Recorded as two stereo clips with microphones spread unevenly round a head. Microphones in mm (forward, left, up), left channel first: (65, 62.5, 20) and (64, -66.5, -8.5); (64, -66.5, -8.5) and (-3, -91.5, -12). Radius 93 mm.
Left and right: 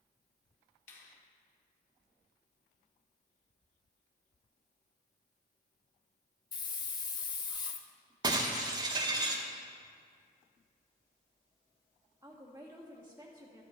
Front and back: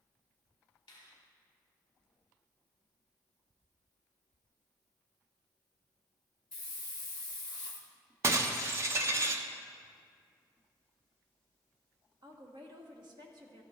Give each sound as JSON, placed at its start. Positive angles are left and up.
{"t": 0.9, "sound": "a finger snap", "azimuth_deg": 80, "distance_m": 1.5}
{"t": 6.5, "sound": "a hiss", "azimuth_deg": 90, "distance_m": 0.7}
{"t": 8.2, "sound": "breaking glass", "azimuth_deg": -155, "distance_m": 0.6}
{"t": 12.2, "sound": "a woman speaking", "azimuth_deg": -170, "distance_m": 1.1}